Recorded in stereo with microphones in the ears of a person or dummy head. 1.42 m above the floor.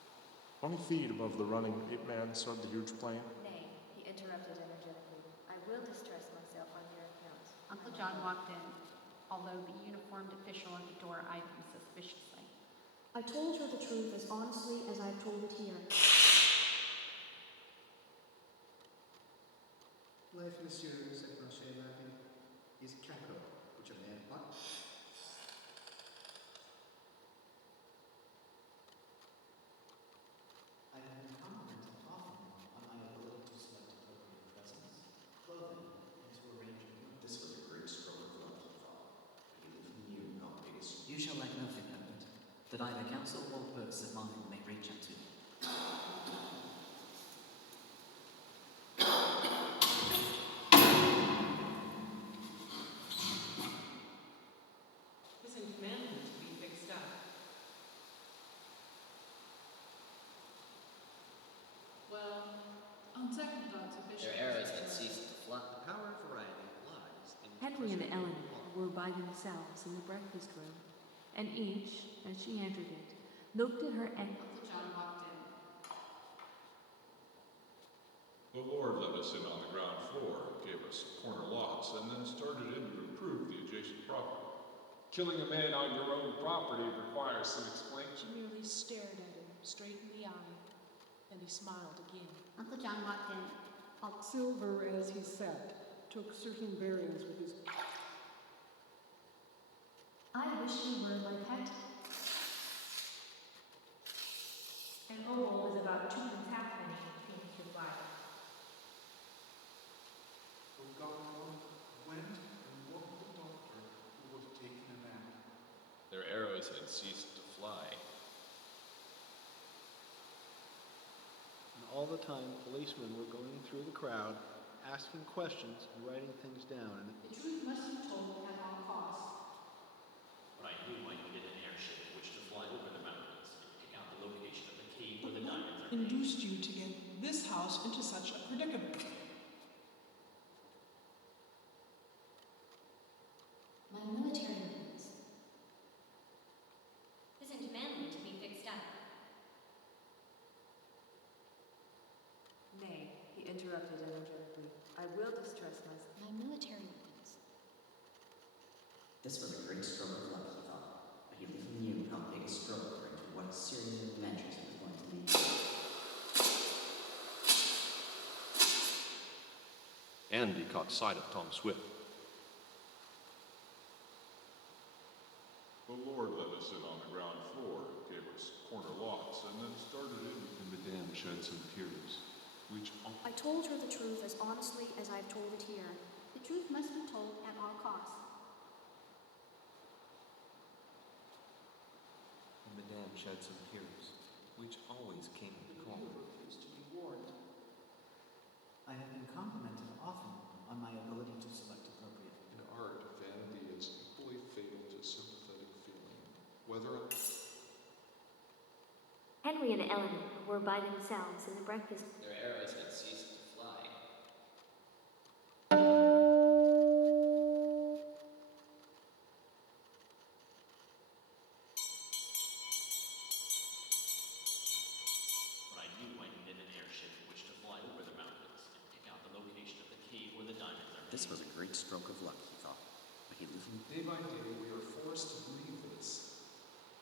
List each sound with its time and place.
0.6 s a man speaking: 25° left (ahead or behind), 0.7 m
3.4 s a woman speaking: 70° left (ahead or behind), 1.2 m
7.7 s a woman speaking: 5° right (ahead or behind), 1.0 m
13.1 s a woman speaking: 15° right (ahead or behind), 0.6 m
15.9 s a hiss: 20° left (ahead or behind), 2 m
20.3 s a man speaking: 75° left (ahead or behind), 3 m
24.5 s a squeak: 30° right (ahead or behind), 1.7 m
30.9 s a man speaking: 20° right (ahead or behind), 4.5 m
37.2 s a man speaking: 45° left (ahead or behind), 4.5 m
41.1 s a man speaking: 20° left (ahead or behind), 2 m
45.6 s a cough: 35° right (ahead or behind), 3.5 m
49.8 s a door slam: 40° left (ahead or behind), 1.9 m
55.4 s a woman speaking: 15° left (ahead or behind), 3.5 m
62.1 s a woman speaking: 75° left (ahead or behind), 3 m
64.2 s a man speaking: 10° left (ahead or behind), 2 m
65.7 s a man speaking: 55° right (ahead or behind), 1.7 m
67.6 s a woman speaking: 15° right (ahead or behind), 0.6 m
74.4 s a woman speaking: 70° left (ahead or behind), 3 m
75.8 s cutlery clinking: 65° left (ahead or behind), 1.4 m
78.5 s a man speaking: 50° right (ahead or behind), 1.7 m
85.1 s a man speaking: 20° left (ahead or behind), 1.5 m
88.2 s a woman speaking: 25° right (ahead or behind), 0.9 m
92.6 s a woman speaking: 5° left (ahead or behind), 1.0 m
94.2 s a woman speaking: 40° right (ahead or behind), 0.6 m
97.7 s a splash: 45° right (ahead or behind), 1.0 m
100.3 s a woman speaking: 75° left (ahead or behind), 1.2 m
102.0 s tearing paper: 15° right (ahead or behind), 0.7 m
105.1 s a woman speaking: 65° left (ahead or behind), 1.3 m
110.8 s a man speaking: 15° right (ahead or behind), 3.5 m
116.1 s a man speaking: 5° right (ahead or behind), 1.0 m
121.8 s a man speaking: 5° right (ahead or behind), 0.5 m
127.2 s a woman speaking: 70° left (ahead or behind), 2 m
130.6 s a man speaking: 15° right (ahead or behind), 4 m
135.2 s a woman speaking: 40° left (ahead or behind), 1.5 m
138.9 s writing: 70° left (ahead or behind), 1.5 m
143.9 s a woman speaking: 60° left (ahead or behind), 4 m
147.4 s a woman speaking: 5° left (ahead or behind), 3.5 m
152.7 s a woman speaking: 80° left, 1.0 m
156.2 s a woman speaking: 40° right (ahead or behind), 0.8 m
159.2 s a man speaking: 55° left (ahead or behind), 2.5 m
165.3 s chopping: 10° right (ahead or behind), 1.2 m
170.3 s a man speaking: 5° left (ahead or behind), 0.6 m
175.9 s a man speaking: 15° right (ahead or behind), 1.3 m
180.6 s a man speaking: 5° left (ahead or behind), 1.0 m
183.2 s a woman speaking: 45° left (ahead or behind), 0.6 m
186.3 s a woman speaking: 60° left (ahead or behind), 0.7 m
192.7 s a man speaking: 25° left (ahead or behind), 0.8 m
195.6 s a woman speaking: 20° right (ahead or behind), 2.5 m
198.9 s a man speaking: 15° left (ahead or behind), 2 m
202.5 s a man speaking: 70° left (ahead or behind), 1.4 m
207.1 s cutlery clinking: 20° left (ahead or behind), 1.3 m
209.4 s a woman speaking: 10° left (ahead or behind), 0.8 m
212.2 s a man speaking: 40° right (ahead or behind), 3 m
215.7 s a guitar: 50° right (ahead or behind), 0.6 m
221.8 s a bell: 50° left (ahead or behind), 1.4 m
225.7 s a man speaking: 5° left (ahead or behind), 3 m
231.1 s a man speaking: 70° left (ahead or behind), 0.7 m
233.9 s a man speaking: 70° left (ahead or behind), 2 m